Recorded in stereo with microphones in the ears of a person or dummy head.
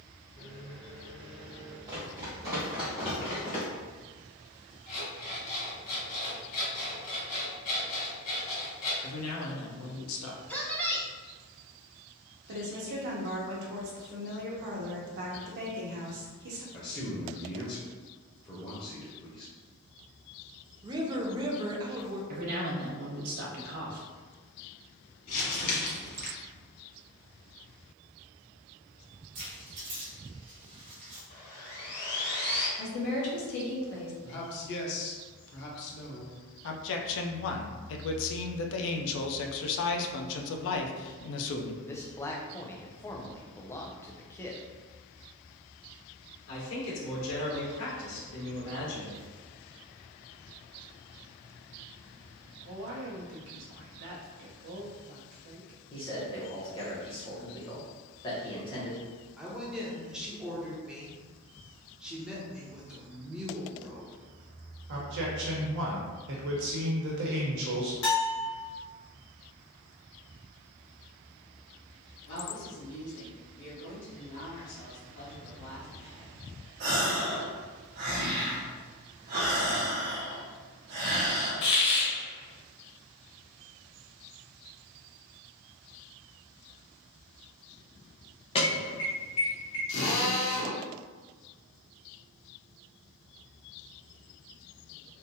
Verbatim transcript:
Every now and then we'll need stop. But as Mister Dunbar went towards the familiar parlor at the back of the banking house, he said, I see what the answer. For one seat, please. River, river, out of work. Every now and then one would stop to cough. As the marriage was taking place, perhaps yes, perhaps no. Objection one. It would seem that the angels exercise functions of life in the soul. This black point formerly belonged to the kid. I think it's more generally practiced than you imagine. Well, I don't think he's quite that fickle, I think. He said they were altogether peaceful and legal. That he intended. I went in, she ordered me. She met me with a mule rope. Objection one. It would seem that the angels... Well, this is amusing. We are going to deny ourselves the pleasure of laughing.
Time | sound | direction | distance
0.4 | a microwave | 70° left (ahead or behind) | 2.0 m
1.9 | running footsteps | 15° right (ahead or behind) | 1.7 m
4.9 | an alarm clock | 45° left (ahead or behind) | 1.7 m
9.0 | a man speaking | 80° left | 0.9 m
10.5 | a woman speaking | 10° left (ahead or behind) | 0.8 m
12.5 | a woman speaking | 60° right (ahead or behind) | 0.9 m
16.7 | a man speaking | 25° left (ahead or behind) | 0.8 m
20.8 | a woman speaking | 20° right (ahead or behind) | 0.6 m
22.3 | a man speaking | 65° right (ahead or behind) | 1.0 m
25.3 | crumpling | 40° left (ahead or behind) | 1.4 m
29.4 | keys jangling | 25° right (ahead or behind) | 0.5 m
31.3 | sawing | 50° left (ahead or behind) | 1.1 m
32.8 | a woman speaking | 80° left | 1.5 m
34.2 | a man speaking | 55° left (ahead or behind) | 1.0 m
36.6 | a man speaking | 65° left (ahead or behind) | 0.5 m
41.9 | a man speaking | 15° left (ahead or behind) | 0.5 m
46.5 | a man speaking | 70° left (ahead or behind) | 1.9 m
52.6 | a woman speaking | 65° right (ahead or behind) | 0.7 m
55.9 | a man speaking | 25° left (ahead or behind) | 1.1 m
59.4 | a woman speaking | 5° right (ahead or behind) | 0.6 m
64.9 | a man speaking | 60° right (ahead or behind) | 1.0 m
68.0 | a bell | 70° left (ahead or behind) | 1.7 m
72.3 | a woman speaking | 60° left (ahead or behind) | 1.3 m
76.8 | a gasp | 50° right (ahead or behind) | 1.0 m
81.6 | a hiss | 50° left (ahead or behind) | 0.7 m
88.5 | an alarm | 30° left (ahead or behind) | 0.7 m
89.9 | a drill | 65° left (ahead or behind) | 1.4 m